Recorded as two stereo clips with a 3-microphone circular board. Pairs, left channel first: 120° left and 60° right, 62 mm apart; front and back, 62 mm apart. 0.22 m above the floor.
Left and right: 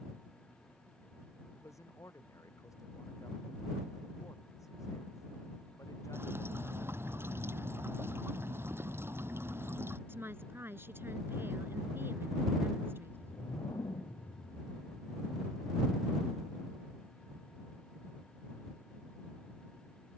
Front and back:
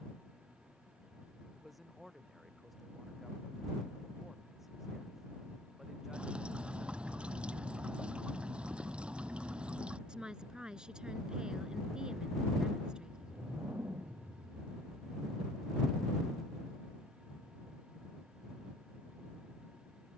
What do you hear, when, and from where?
1.5 s a man speaking: 95° left
6.1 s dripping: 105° right
10.1 s a woman speaking: 105° right
12.9 s a whoosh: 125° left